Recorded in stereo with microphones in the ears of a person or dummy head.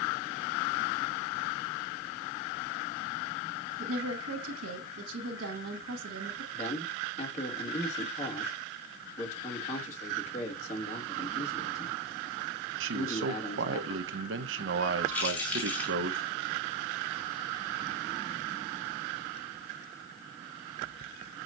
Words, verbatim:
It never occurred to Kate that she had done an unprecedented thing. Then, after an innocent pause, which unconsciously betrayed some lack of enthusiasm, she was so quietly conventionalized by city clothes.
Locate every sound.
3.8 s a woman speaking: 85° right, 1.3 m
6.5 s a man speaking: 45° left (ahead or behind), 2.5 m
12.8 s a man speaking: 60° right (ahead or behind), 0.8 m
15.1 s keys jangling: 5° left (ahead or behind), 4 m